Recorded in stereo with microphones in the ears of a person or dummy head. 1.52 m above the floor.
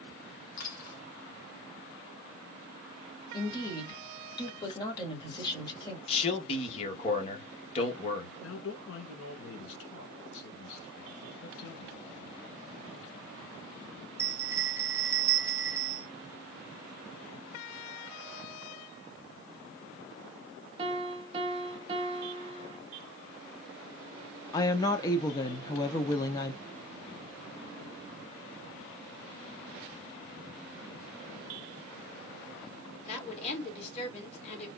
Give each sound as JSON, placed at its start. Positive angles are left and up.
{"t": 0.6, "sound": "a dropped coin", "side_deg": 60, "distance_m": 1.7}
{"t": 3.3, "sound": "a woman speaking", "side_deg": 30, "distance_m": 2.0}
{"t": 6.1, "sound": "a man speaking", "side_deg": 40, "distance_m": 1.4}
{"t": 8.4, "sound": "a man speaking", "side_deg": 80, "distance_m": 1.5}
{"t": 14.2, "sound": "a bell", "side_deg": -10, "distance_m": 0.6}
{"t": 20.8, "sound": "a piano", "side_deg": -25, "distance_m": 0.8}
{"t": 24.5, "sound": "a woman speaking", "side_deg": 30, "distance_m": 0.5}
{"t": 33.1, "sound": "a woman speaking", "side_deg": 45, "distance_m": 2.0}